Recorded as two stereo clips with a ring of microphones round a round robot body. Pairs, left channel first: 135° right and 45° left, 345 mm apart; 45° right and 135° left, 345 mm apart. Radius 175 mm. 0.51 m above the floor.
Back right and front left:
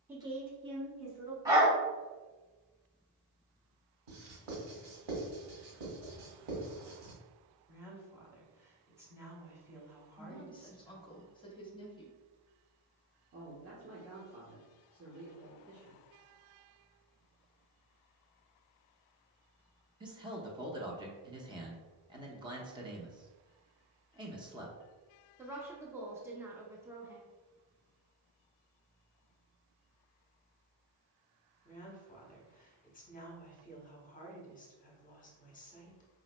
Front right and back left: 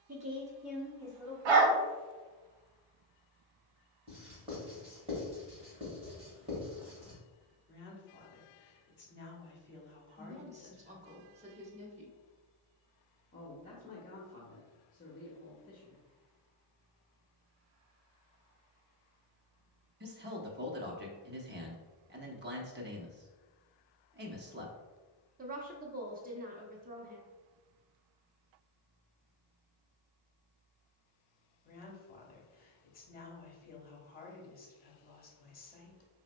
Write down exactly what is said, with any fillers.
He gave him his little piece. Grandfather, it's now I feel how hard it is. Nonsense, uncle, said his nephew. Oh, that's my godfather, Sir Leopold Fisher. Chris held the folded object in his hand and then glanced at Amos. Amos slept. The rush of the bulls did not overthrow him. Grandfather, it's now I feel how hard it is to have lost my sight.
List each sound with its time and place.
0.1 s a woman speaking: 120° left, 0.9 m; by 1.4 s 25° left, 1.3 m
1.4 s a dog barking: 125° left, 0.9 m
4.1 s writing: 60° left, 1.5 m
7.7 s a woman speaking: 30° right, 1.3 m
10.2 s a woman speaking: 170° left, 0.8 m
13.3 s a man speaking: 10° left, 1.0 m
20.0 s a man speaking: 110° left, 0.8 m
25.4 s a woman speaking: 120° left, 0.7 m
31.6 s a woman speaking: 85° right, 1.1 m